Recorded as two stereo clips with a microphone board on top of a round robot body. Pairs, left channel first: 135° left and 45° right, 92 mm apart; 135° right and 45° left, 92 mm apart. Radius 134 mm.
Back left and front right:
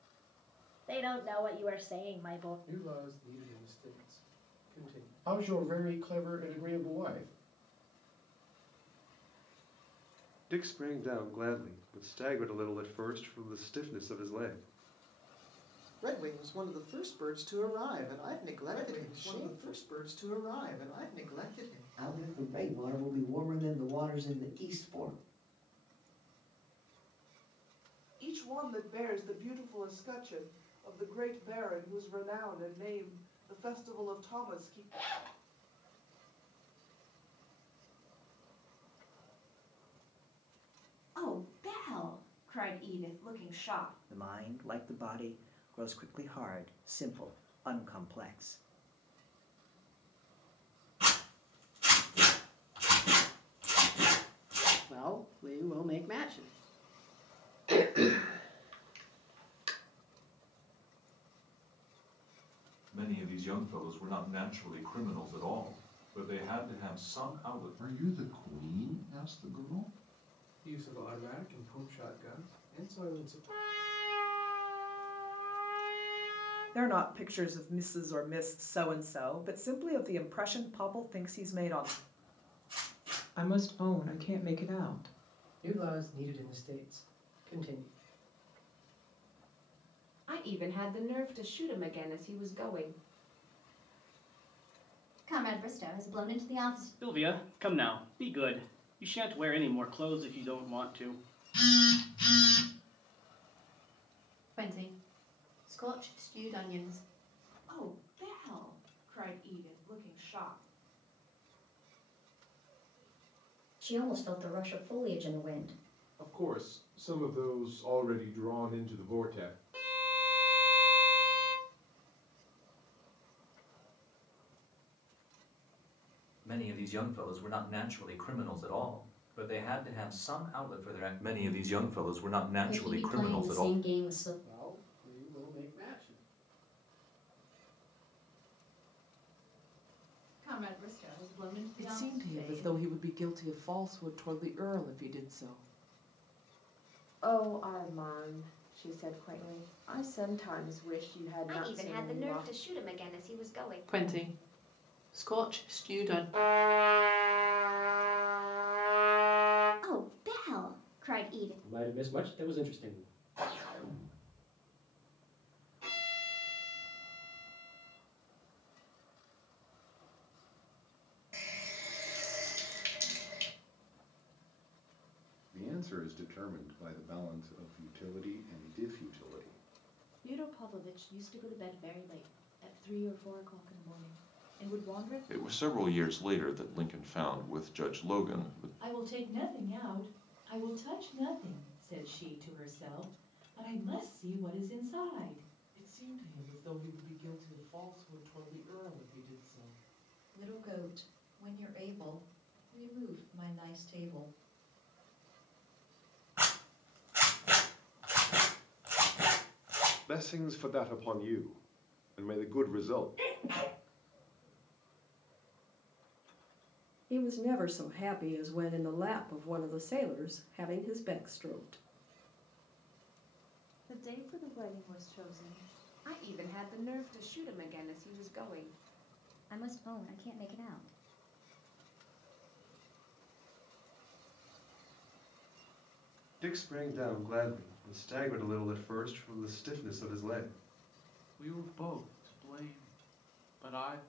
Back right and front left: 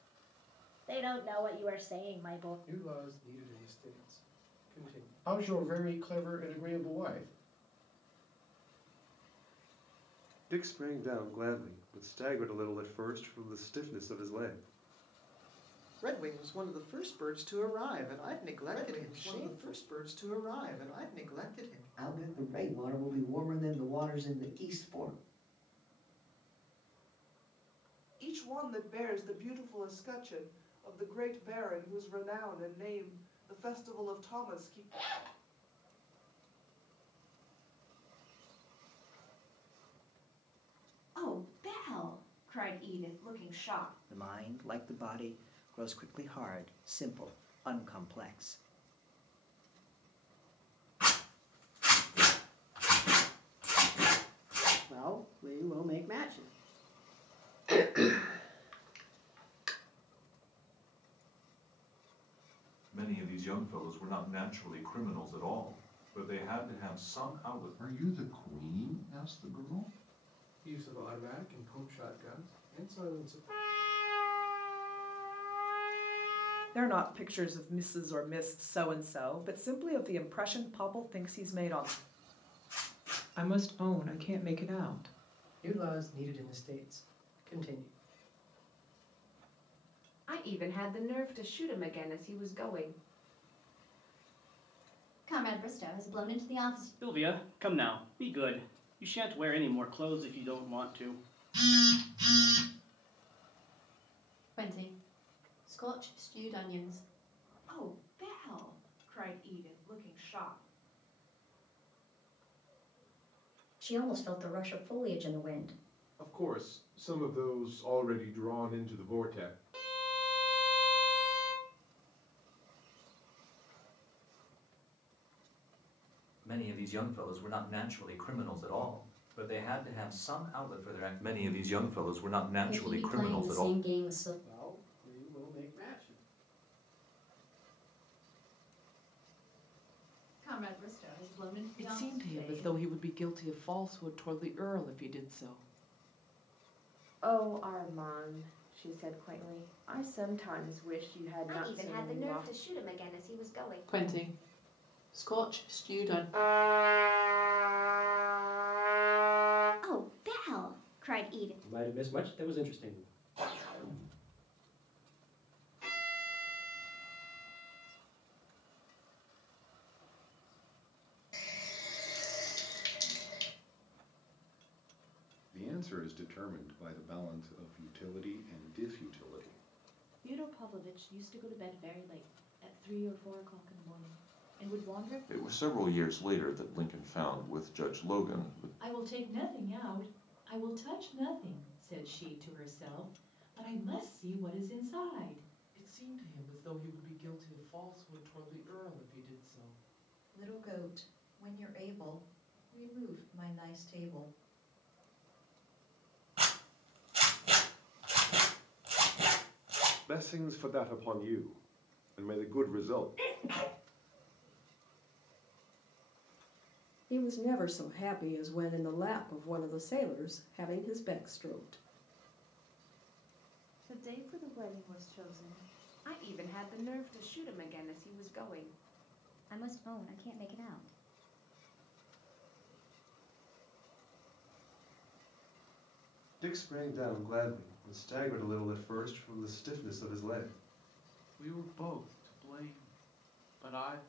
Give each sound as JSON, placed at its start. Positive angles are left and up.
{"t": 0.9, "sound": "a woman speaking", "azimuth_deg": 10, "distance_m": 0.8}
{"t": 2.7, "sound": "a man speaking", "azimuth_deg": -60, "distance_m": 2.5}
{"t": 5.2, "sound": "a man speaking", "azimuth_deg": -60, "distance_m": 3.0}
{"t": 10.5, "sound": "a man speaking", "azimuth_deg": 15, "distance_m": 0.8}
{"t": 16.0, "sound": "a man speaking", "azimuth_deg": -30, "distance_m": 1.1}
{"t": 18.7, "sound": "a man speaking", "azimuth_deg": 140, "distance_m": 1.8}
{"t": 22.0, "sound": "a man speaking", "azimuth_deg": -50, "distance_m": 2.5}
{"t": 28.2, "sound": "a woman speaking", "azimuth_deg": -45, "distance_m": 2.0}
{"t": 34.9, "sound": "a zipper", "azimuth_deg": 175, "distance_m": 1.5}
{"t": 41.1, "sound": "a woman speaking", "azimuth_deg": 175, "distance_m": 1.7}
{"t": 44.1, "sound": "a man speaking", "azimuth_deg": -20, "distance_m": 0.8}
{"t": 51.0, "sound": "a zipper", "azimuth_deg": -60, "distance_m": 3.0}
{"t": 54.9, "sound": "a man speaking", "azimuth_deg": 35, "distance_m": 0.8}
{"t": 57.7, "sound": "throat clearing", "azimuth_deg": -40, "distance_m": 1.1}
{"t": 62.9, "sound": "a man speaking", "azimuth_deg": -75, "distance_m": 2.5}
{"t": 67.8, "sound": "a man speaking", "azimuth_deg": -55, "distance_m": 3.0}
{"t": 70.6, "sound": "a man speaking", "azimuth_deg": 130, "distance_m": 1.8}
{"t": 73.5, "sound": "a trumpet", "azimuth_deg": -55, "distance_m": 2.5}
{"t": 76.8, "sound": "a woman speaking", "azimuth_deg": -10, "distance_m": 0.8}
{"t": 81.8, "sound": "a zipper", "azimuth_deg": -70, "distance_m": 2.5}
{"t": 83.4, "sound": "a woman speaking", "azimuth_deg": 130, "distance_m": 0.9}
{"t": 85.6, "sound": "a man speaking", "azimuth_deg": -45, "distance_m": 1.9}
{"t": 90.3, "sound": "a woman speaking", "azimuth_deg": -60, "distance_m": 3.0}
{"t": 95.3, "sound": "a woman speaking", "azimuth_deg": -85, "distance_m": 2.0}
{"t": 97.0, "sound": "a man speaking", "azimuth_deg": 10, "distance_m": 0.8}
{"t": 101.5, "sound": "a phone buzzing", "azimuth_deg": 95, "distance_m": 0.9}
{"t": 104.6, "sound": "a woman speaking", "azimuth_deg": -95, "distance_m": 1.7}
{"t": 107.7, "sound": "a woman speaking", "azimuth_deg": -55, "distance_m": 2.5}
{"t": 113.8, "sound": "a woman speaking", "azimuth_deg": -45, "distance_m": 2.0}
{"t": 116.2, "sound": "a man speaking", "azimuth_deg": -55, "distance_m": 1.8}
{"t": 119.7, "sound": "a violin", "azimuth_deg": -15, "distance_m": 1.2}
{"t": 126.5, "sound": "a man speaking", "azimuth_deg": 180, "distance_m": 1.4}
{"t": 131.2, "sound": "a man speaking", "azimuth_deg": -5, "distance_m": 0.9}
{"t": 132.7, "sound": "a woman speaking", "azimuth_deg": 105, "distance_m": 2.0}
{"t": 134.4, "sound": "a man speaking", "azimuth_deg": -80, "distance_m": 2.0}
{"t": 140.4, "sound": "a woman speaking", "azimuth_deg": -75, "distance_m": 3.0}
{"t": 141.8, "sound": "a woman speaking", "azimuth_deg": -60, "distance_m": 0.9}
{"t": 147.2, "sound": "a woman speaking", "azimuth_deg": 115, "distance_m": 1.1}
{"t": 151.5, "sound": "a woman speaking", "azimuth_deg": -125, "distance_m": 1.5}
{"t": 153.9, "sound": "a woman speaking", "azimuth_deg": -125, "distance_m": 1.1}
{"t": 156.3, "sound": "a trumpet", "azimuth_deg": -15, "distance_m": 0.8}
{"t": 159.8, "sound": "a woman speaking", "azimuth_deg": -35, "distance_m": 1.0}
{"t": 161.6, "sound": "a man speaking", "azimuth_deg": -60, "distance_m": 2.0}
{"t": 163.4, "sound": "a whoosh", "azimuth_deg": 20, "distance_m": 0.7}
{"t": 165.8, "sound": "a violin", "azimuth_deg": -50, "distance_m": 2.5}
{"t": 171.3, "sound": "a running tap", "azimuth_deg": -100, "distance_m": 0.9}
{"t": 175.5, "sound": "a man speaking", "azimuth_deg": -45, "distance_m": 0.8}
{"t": 180.2, "sound": "a woman speaking", "azimuth_deg": 115, "distance_m": 1.0}
{"t": 185.3, "sound": "a man speaking", "azimuth_deg": -130, "distance_m": 0.8}
{"t": 188.8, "sound": "a woman speaking", "azimuth_deg": -40, "distance_m": 2.5}
{"t": 195.8, "sound": "a woman speaking", "azimuth_deg": -45, "distance_m": 3.0}
{"t": 200.3, "sound": "a woman speaking", "azimuth_deg": -75, "distance_m": 3.0}
{"t": 206.4, "sound": "a zipper", "azimuth_deg": 25, "distance_m": 0.7}
{"t": 210.1, "sound": "a man speaking", "azimuth_deg": 70, "distance_m": 0.8}
{"t": 213.2, "sound": "a sneeze", "azimuth_deg": -55, "distance_m": 2.0}
{"t": 217.1, "sound": "a woman speaking", "azimuth_deg": -100, "distance_m": 0.9}
{"t": 223.9, "sound": "a woman speaking", "azimuth_deg": 95, "distance_m": 1.0}
{"t": 226.1, "sound": "a woman speaking", "azimuth_deg": -80, "distance_m": 1.1}
{"t": 229.5, "sound": "a woman speaking", "azimuth_deg": 180, "distance_m": 0.9}
{"t": 236.4, "sound": "a man speaking", "azimuth_deg": -115, "distance_m": 1.5}
{"t": 241.4, "sound": "a woman speaking", "azimuth_deg": -175, "distance_m": 1.0}